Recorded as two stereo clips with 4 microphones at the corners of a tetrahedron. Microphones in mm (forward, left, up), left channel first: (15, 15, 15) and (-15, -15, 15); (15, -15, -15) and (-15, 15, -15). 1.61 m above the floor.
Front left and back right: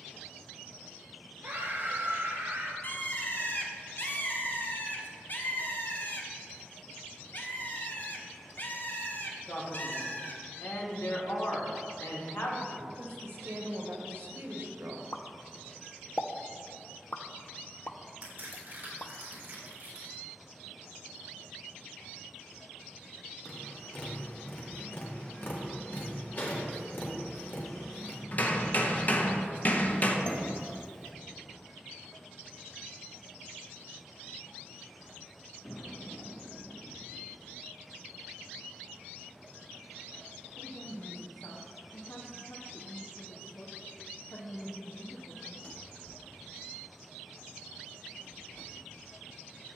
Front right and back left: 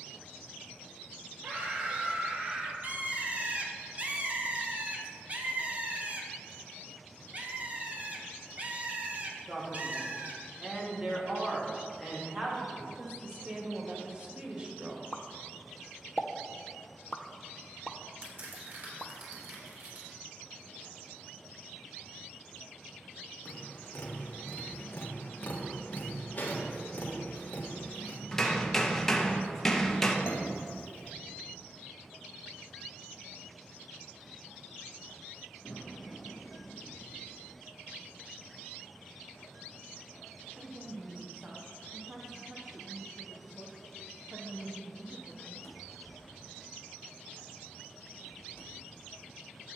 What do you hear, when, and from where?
1.4 s a scream: straight behind, 2.5 m; by 2.7 s 170° right, 2 m
2.8 s a bird: 85° left, 1.2 m
9.5 s a man speaking: 65° left, 2.5 m
13.0 s a woman speaking: 165° right, 2 m
15.1 s a pop: 30° left, 0.6 m
18.2 s a crack: straight behind, 3 m
23.4 s tapping: 5° left, 2 m
28.3 s hammering: 35° left, 1.0 m
30.3 s dishes clattering: 15° right, 2 m
35.6 s an explosion: 25° left, 3 m
40.6 s a woman speaking: 70° left, 1.0 m
45.6 s a cupboard door: 25° right, 1.0 m